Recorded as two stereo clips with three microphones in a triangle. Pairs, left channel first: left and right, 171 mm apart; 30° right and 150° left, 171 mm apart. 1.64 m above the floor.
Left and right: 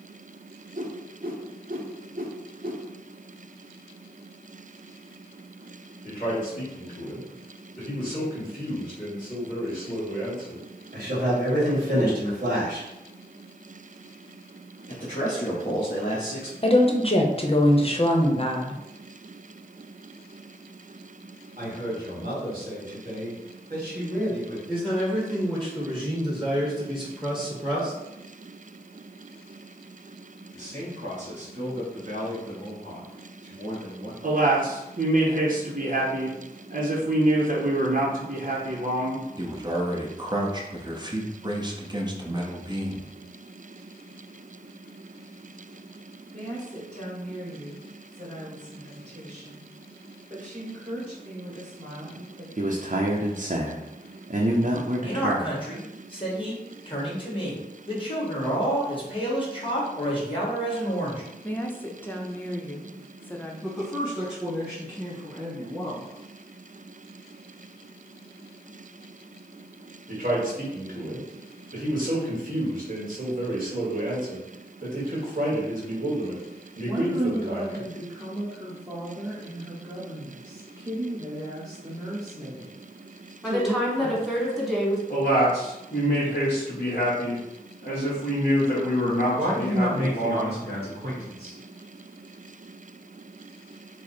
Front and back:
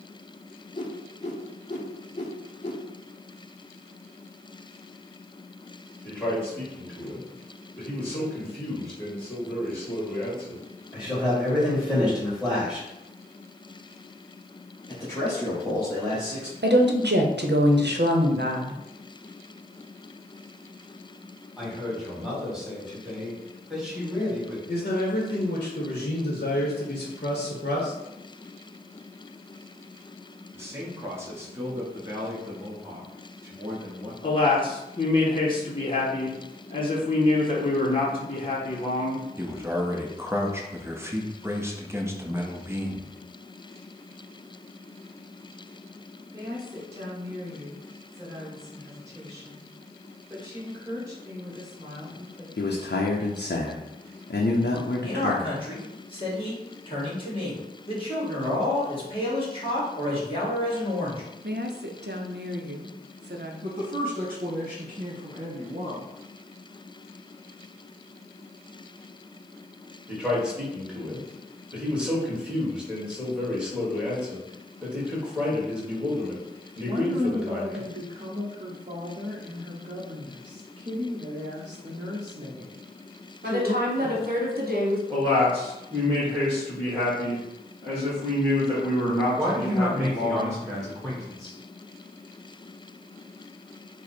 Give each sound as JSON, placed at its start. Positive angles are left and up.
{"t": 0.7, "sound": "a whoosh", "azimuth_deg": -70, "distance_m": 0.7}
{"t": 6.0, "sound": "a man speaking", "azimuth_deg": 55, "distance_m": 2.0}
{"t": 10.9, "sound": "a man speaking", "azimuth_deg": -125, "distance_m": 1.8}
{"t": 14.9, "sound": "a man speaking", "azimuth_deg": 45, "distance_m": 1.2}
{"t": 16.6, "sound": "a woman speaking", "azimuth_deg": 145, "distance_m": 0.7}
{"t": 21.6, "sound": "a man speaking", "azimuth_deg": -125, "distance_m": 2.0}
{"t": 24.7, "sound": "a man speaking", "azimuth_deg": 0, "distance_m": 1.0}
{"t": 30.5, "sound": "a man speaking", "azimuth_deg": -135, "distance_m": 1.1}
{"t": 34.2, "sound": "a man speaking", "azimuth_deg": -80, "distance_m": 0.8}
{"t": 39.4, "sound": "a man speaking", "azimuth_deg": -140, "distance_m": 0.7}
{"t": 46.3, "sound": "a woman speaking", "azimuth_deg": -135, "distance_m": 2.0}
{"t": 52.6, "sound": "a man speaking", "azimuth_deg": -45, "distance_m": 0.5}
{"t": 55.0, "sound": "a man speaking", "azimuth_deg": 30, "distance_m": 1.8}
{"t": 61.4, "sound": "a woman speaking", "azimuth_deg": 170, "distance_m": 0.6}
{"t": 63.6, "sound": "a woman speaking", "azimuth_deg": -175, "distance_m": 1.4}
{"t": 70.1, "sound": "a man speaking", "azimuth_deg": -125, "distance_m": 1.6}
{"t": 76.8, "sound": "a woman speaking", "azimuth_deg": -160, "distance_m": 1.0}
{"t": 83.4, "sound": "a woman speaking", "azimuth_deg": 180, "distance_m": 1.2}
{"t": 85.1, "sound": "a man speaking", "azimuth_deg": 55, "distance_m": 1.3}
{"t": 89.4, "sound": "a man speaking", "azimuth_deg": -120, "distance_m": 1.1}